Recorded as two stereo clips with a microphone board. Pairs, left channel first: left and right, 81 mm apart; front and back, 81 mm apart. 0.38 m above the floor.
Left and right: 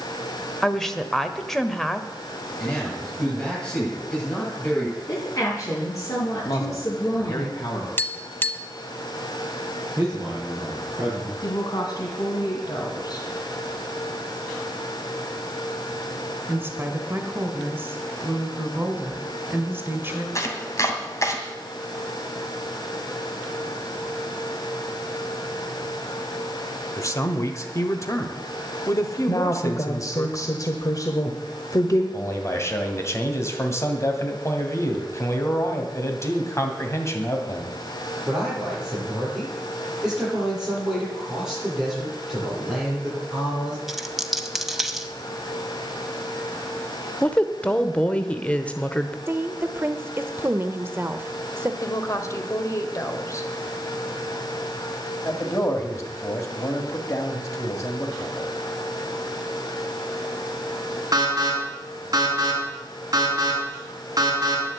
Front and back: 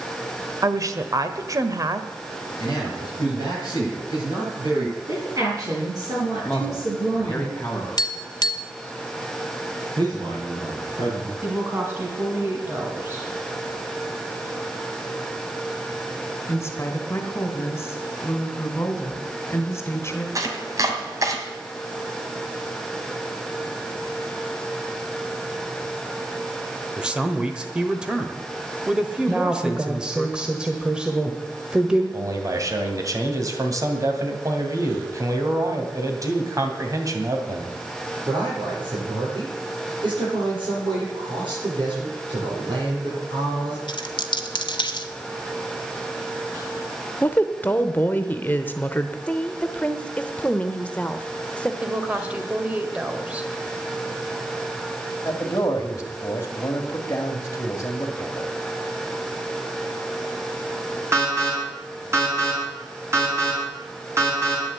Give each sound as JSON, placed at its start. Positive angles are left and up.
{"t": 0.6, "sound": "a woman speaking", "azimuth_deg": 175, "distance_m": 1.2}
{"t": 2.6, "sound": "a man speaking", "azimuth_deg": 170, "distance_m": 9.0}
{"t": 5.1, "sound": "a woman speaking", "azimuth_deg": 140, "distance_m": 7.0}
{"t": 6.5, "sound": "a man speaking", "azimuth_deg": 65, "distance_m": 3.0}
{"t": 8.0, "sound": "tapping", "azimuth_deg": 30, "distance_m": 0.9}
{"t": 10.0, "sound": "a man speaking", "azimuth_deg": -155, "distance_m": 6.5}
{"t": 11.4, "sound": "a woman speaking", "azimuth_deg": 120, "distance_m": 3.0}
{"t": 16.5, "sound": "a woman speaking", "azimuth_deg": -40, "distance_m": 1.9}
{"t": 20.4, "sound": "chopping", "azimuth_deg": 135, "distance_m": 2.0}
{"t": 27.0, "sound": "a man speaking", "azimuth_deg": 105, "distance_m": 1.2}
{"t": 29.3, "sound": "a woman speaking", "azimuth_deg": 105, "distance_m": 1.2}
{"t": 32.1, "sound": "a man speaking", "azimuth_deg": 140, "distance_m": 2.5}
{"t": 38.3, "sound": "a man speaking", "azimuth_deg": -170, "distance_m": 9.0}
{"t": 43.9, "sound": "a dropped coin", "azimuth_deg": 0, "distance_m": 0.9}
{"t": 47.2, "sound": "a woman speaking", "azimuth_deg": 35, "distance_m": 0.9}
{"t": 49.3, "sound": "a woman speaking", "azimuth_deg": -65, "distance_m": 1.0}
{"t": 51.8, "sound": "a woman speaking", "azimuth_deg": 115, "distance_m": 1.5}
{"t": 55.2, "sound": "a man speaking", "azimuth_deg": 45, "distance_m": 2.5}
{"t": 61.1, "sound": "an alarm", "azimuth_deg": -130, "distance_m": 5.0}